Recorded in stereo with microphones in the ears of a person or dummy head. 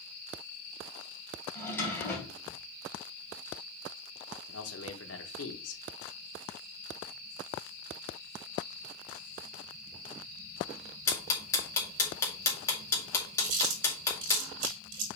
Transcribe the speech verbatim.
It also made for better feeds.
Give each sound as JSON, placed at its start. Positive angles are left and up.
{"t": 1.6, "sound": "a drawer", "side_deg": 15, "distance_m": 2.5}
{"t": 4.5, "sound": "a man speaking", "side_deg": 70, "distance_m": 1.2}
{"t": 11.1, "sound": "ticking", "side_deg": 15, "distance_m": 2.0}
{"t": 13.4, "sound": "chewing", "side_deg": -70, "distance_m": 2.5}